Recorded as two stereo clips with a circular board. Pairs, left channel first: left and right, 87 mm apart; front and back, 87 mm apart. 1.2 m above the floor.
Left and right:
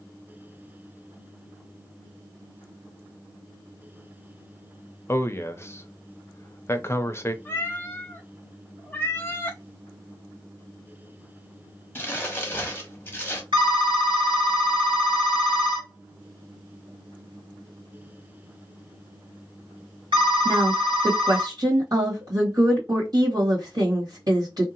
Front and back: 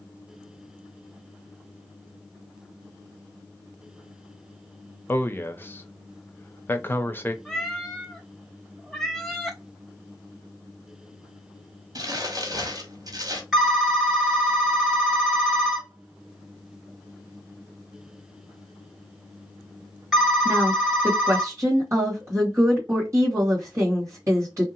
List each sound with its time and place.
5.1 s a man speaking: 45° left, 0.5 m
7.5 s a cat meowing: 80° left, 0.7 m
11.9 s crumpling: 150° left, 1.0 m
13.5 s a phone ringing: 100° right, 2.0 m
20.4 s a woman speaking: 125° right, 1.6 m